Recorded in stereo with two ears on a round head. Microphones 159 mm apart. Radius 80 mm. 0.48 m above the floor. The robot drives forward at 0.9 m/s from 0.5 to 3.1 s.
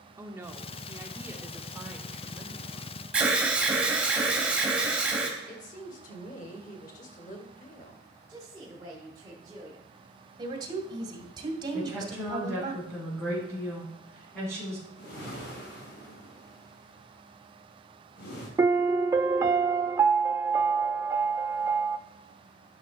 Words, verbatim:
Oh no, the idea is a fine, tremendous one. It seems to me he was just a little pale. Just see the way you treat Julia. They were too easy, too dangerous to kept her on deck with them a great deal, and she was...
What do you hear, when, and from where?
0.2 s a woman speaking: 15° right (ahead or behind), 1.0 m; by 3.0 s 5° right (ahead or behind), 2.5 m
3.1 s an alarm: 5° right (ahead or behind), 2.5 m
5.5 s a woman speaking: 45° left (ahead or behind), 1.8 m
8.3 s a woman speaking: 25° right (ahead or behind), 1.9 m
10.4 s a woman speaking: 25° right (ahead or behind), 2 m
11.7 s a woman speaking: 5° left (ahead or behind), 3.5 m
15.0 s a whoosh: 65° left (ahead or behind), 4 m
18.6 s a piano: 20° right (ahead or behind), 0.6 m